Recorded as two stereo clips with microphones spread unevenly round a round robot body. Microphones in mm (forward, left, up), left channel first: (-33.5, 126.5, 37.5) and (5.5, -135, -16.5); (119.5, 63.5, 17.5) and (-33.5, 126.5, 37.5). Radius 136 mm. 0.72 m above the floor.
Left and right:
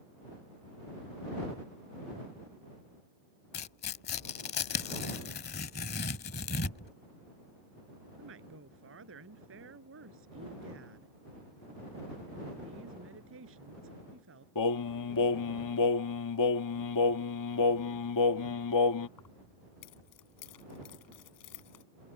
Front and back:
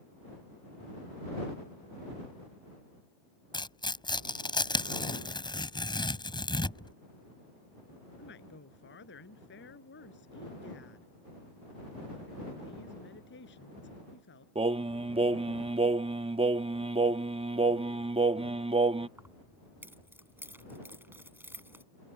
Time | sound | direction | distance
3.5 | tearing paper | 40° left | ?
8.2 | a woman speaking | 35° right | ?
14.6 | singing | 100° left | ?
19.2 | keys jangling | 80° left | ?